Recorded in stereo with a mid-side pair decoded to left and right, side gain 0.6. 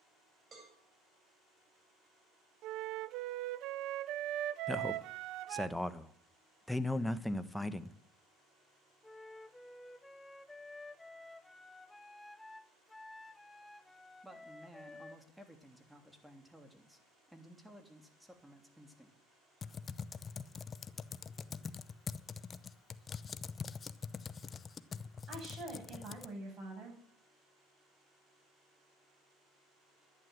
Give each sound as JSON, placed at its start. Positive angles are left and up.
{"t": 0.5, "sound": "a cowbell", "azimuth_deg": -25, "distance_m": 8.0}
{"t": 2.6, "sound": "a flute", "azimuth_deg": -65, "distance_m": 0.6}
{"t": 4.7, "sound": "a man speaking", "azimuth_deg": 5, "distance_m": 1.1}
{"t": 9.0, "sound": "a flute", "azimuth_deg": 15, "distance_m": 0.8}
{"t": 14.2, "sound": "a man speaking", "azimuth_deg": 0, "distance_m": 3.0}
{"t": 19.6, "sound": "typing on a keyboard", "azimuth_deg": 35, "distance_m": 0.7}
{"t": 25.3, "sound": "a woman speaking", "azimuth_deg": -35, "distance_m": 8.5}